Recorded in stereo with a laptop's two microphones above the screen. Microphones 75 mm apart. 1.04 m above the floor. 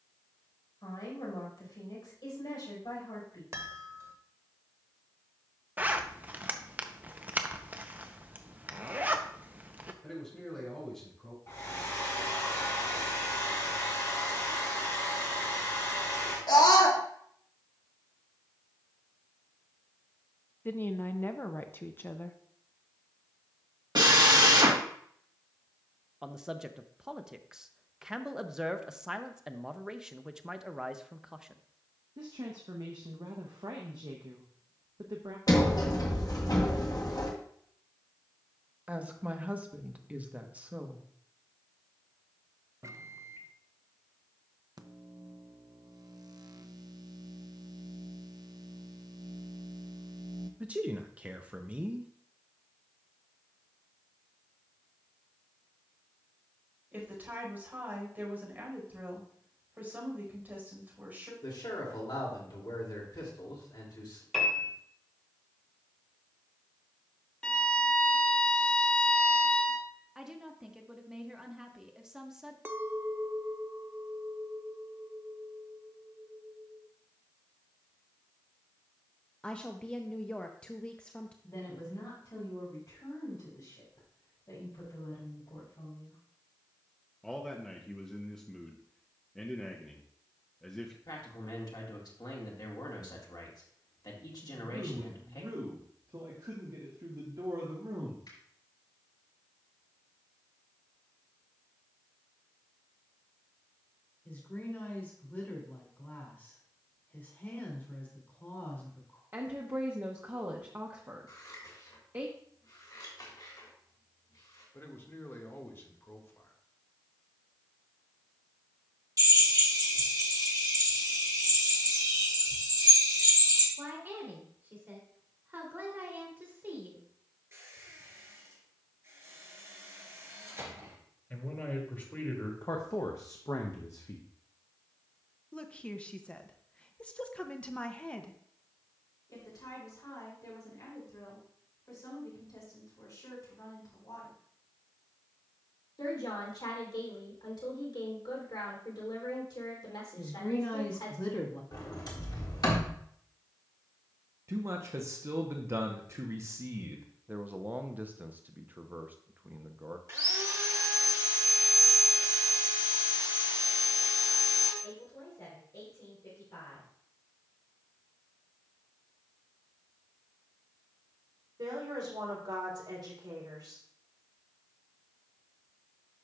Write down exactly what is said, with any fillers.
I'm Marmotte the Phoenix is measured by heartbeat. But it was nearly always in co. Sydney and I never write to each other. On the subject of politics, Campbell observed a silence and moderation which might arise from caution. This transformation rather frightened Jegu, but the brown... Ask my husband, is that so? But you do not care for me. If the tide was high, there was an added thrill, for some of the contestants were sure. The sheriff allowed them to wear their pistols and to... I do not think it would have made her unhappy if some sudden... I shall be in New York two weeks from... T- then it was not till your return to the ship that you put the letter in the portfolio. All that night he was in this mood, and in agony, as if... Practical men tried to explain that there were no such rights, that each generation grew had to pay... Grew, till I couldn't get it through the door of the room. His green eyes glittered like glass. His hands were as the claws of a... Enter Brasenose College, Oxford. Eight. But it was nearly always in profile. Why, Annie, she said, how glad I am to see you. And when I had persuaded her, Carthoris sprang to his feet. Look here, she said. It's just come into my head. If the tide was high, there was an added thrill, for some of the contestants were sure to run into the water. Sir John chatted gaily until he gained good ground for delivering Tyrrell the message his that green eyes glittered like... Too much has still been done to recede. There was a long distance to be traversed between the guard... April twenty-seventh, eighteen fifty-five. Failure is one of God's educators.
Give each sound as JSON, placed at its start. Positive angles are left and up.
{"t": 0.8, "sound": "a woman speaking", "side_deg": 80, "distance_m": 4.5}
{"t": 3.5, "sound": "a chime", "side_deg": -45, "distance_m": 0.9}
{"t": 5.8, "sound": "a zipper", "side_deg": -25, "distance_m": 0.6}
{"t": 10.0, "sound": "a man speaking", "side_deg": 5, "distance_m": 4.0}
{"t": 11.5, "sound": "a hair dryer", "side_deg": 40, "distance_m": 3.5}
{"t": 16.5, "sound": "a scream", "side_deg": 70, "distance_m": 1.8}
{"t": 20.6, "sound": "a woman speaking", "side_deg": 30, "distance_m": 0.5}
{"t": 23.9, "sound": "a drill", "side_deg": -70, "distance_m": 1.5}
{"t": 26.2, "sound": "a man speaking", "side_deg": -10, "distance_m": 0.6}
{"t": 32.2, "sound": "a woman speaking", "side_deg": -65, "distance_m": 0.7}
{"t": 35.5, "sound": "a sliding door", "side_deg": 55, "distance_m": 1.1}
{"t": 38.9, "sound": "a woman speaking", "side_deg": -20, "distance_m": 1.2}
{"t": 42.8, "sound": "a microwave", "side_deg": -45, "distance_m": 0.5}
{"t": 44.8, "sound": "a microwave", "side_deg": -65, "distance_m": 0.5}
{"t": 50.6, "sound": "a man speaking", "side_deg": -20, "distance_m": 0.5}
{"t": 56.9, "sound": "a woman speaking", "side_deg": -25, "distance_m": 4.5}
{"t": 61.4, "sound": "a man speaking", "side_deg": 75, "distance_m": 2.5}
{"t": 64.3, "sound": "a piano", "side_deg": 5, "distance_m": 3.0}
{"t": 67.4, "sound": "a violin", "side_deg": 15, "distance_m": 0.7}
{"t": 70.2, "sound": "a woman speaking", "side_deg": -5, "distance_m": 1.4}
{"t": 72.7, "sound": "a clink", "side_deg": -30, "distance_m": 0.6}
{"t": 79.4, "sound": "a woman speaking", "side_deg": 15, "distance_m": 0.6}
{"t": 81.4, "sound": "a woman speaking", "side_deg": 55, "distance_m": 5.0}
{"t": 87.2, "sound": "a man speaking", "side_deg": 10, "distance_m": 0.7}
{"t": 91.0, "sound": "a man speaking", "side_deg": 65, "distance_m": 1.7}
{"t": 94.4, "sound": "a man speaking", "side_deg": -60, "distance_m": 1.5}
{"t": 98.3, "sound": "a finger snap", "side_deg": 75, "distance_m": 4.0}
{"t": 104.2, "sound": "a woman speaking", "side_deg": 30, "distance_m": 3.0}
{"t": 109.3, "sound": "a woman speaking", "side_deg": -35, "distance_m": 0.8}
{"t": 111.3, "sound": "scissors", "side_deg": 70, "distance_m": 3.0}
{"t": 114.7, "sound": "a man speaking", "side_deg": 35, "distance_m": 1.7}
{"t": 119.2, "sound": "a drill", "side_deg": -65, "distance_m": 1.7}
{"t": 123.8, "sound": "a woman speaking", "side_deg": -25, "distance_m": 3.0}
{"t": 127.5, "sound": "a squeak", "side_deg": -35, "distance_m": 3.5}
{"t": 131.3, "sound": "a man speaking", "side_deg": 25, "distance_m": 2.5}
{"t": 132.6, "sound": "a man speaking", "side_deg": 50, "distance_m": 0.8}
{"t": 135.5, "sound": "a woman speaking", "side_deg": 15, "distance_m": 0.6}
{"t": 139.3, "sound": "a woman speaking", "side_deg": 60, "distance_m": 5.0}
{"t": 146.0, "sound": "a woman speaking", "side_deg": 80, "distance_m": 3.0}
{"t": 150.2, "sound": "a woman speaking", "side_deg": 65, "distance_m": 1.5}
{"t": 151.7, "sound": "a sliding door", "side_deg": 70, "distance_m": 1.8}
{"t": 154.5, "sound": "a man speaking", "side_deg": -40, "distance_m": 0.8}
{"t": 157.3, "sound": "a man speaking", "side_deg": -25, "distance_m": 0.7}
{"t": 160.1, "sound": "sawing", "side_deg": -45, "distance_m": 1.4}
{"t": 164.8, "sound": "a woman speaking", "side_deg": 55, "distance_m": 4.0}
{"t": 171.6, "sound": "a woman speaking", "side_deg": -75, "distance_m": 3.5}